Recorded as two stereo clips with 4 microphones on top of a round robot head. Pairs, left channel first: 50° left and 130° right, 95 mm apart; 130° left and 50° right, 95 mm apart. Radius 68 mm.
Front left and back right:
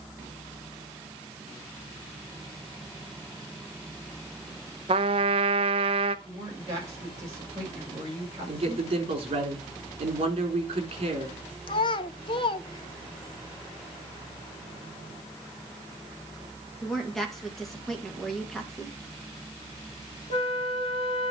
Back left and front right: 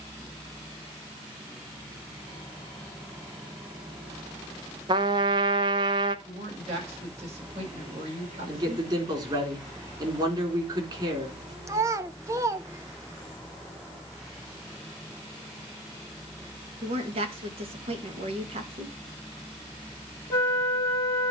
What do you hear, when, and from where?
4.9 s a trumpet: 95° right, 0.6 m
6.2 s a woman speaking: 75° right, 7 m
8.5 s a man speaking: 95° right, 3.5 m
11.7 s a child speaking: 10° left, 1.0 m
16.8 s a woman speaking: 35° right, 2 m
20.3 s a flute: 65° left, 1.6 m